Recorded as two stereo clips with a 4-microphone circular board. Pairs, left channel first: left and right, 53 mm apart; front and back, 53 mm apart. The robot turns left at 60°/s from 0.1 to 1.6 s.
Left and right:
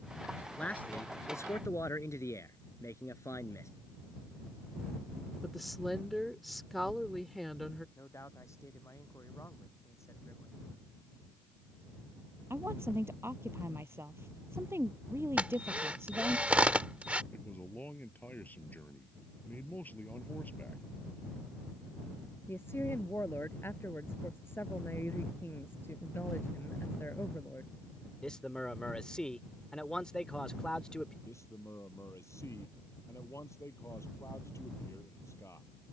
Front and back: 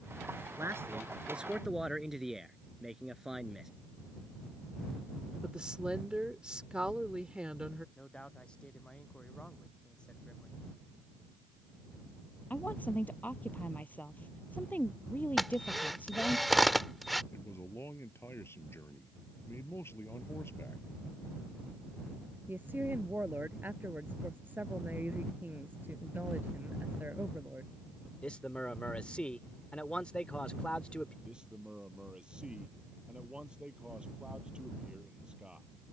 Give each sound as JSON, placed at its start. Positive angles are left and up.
{"t": 0.6, "sound": "a man speaking", "azimuth_deg": 160}
{"t": 5.4, "sound": "a woman speaking", "azimuth_deg": 175}
{"t": 8.0, "sound": "a man speaking", "azimuth_deg": 70}
{"t": 12.5, "sound": "a woman speaking", "azimuth_deg": -55}
{"t": 15.4, "sound": "a drill", "azimuth_deg": -90}
{"t": 17.3, "sound": "a man speaking", "azimuth_deg": 35}
{"t": 22.5, "sound": "a woman speaking", "azimuth_deg": 130}
{"t": 28.2, "sound": "a man speaking", "azimuth_deg": 35}
{"t": 31.2, "sound": "a man speaking", "azimuth_deg": 105}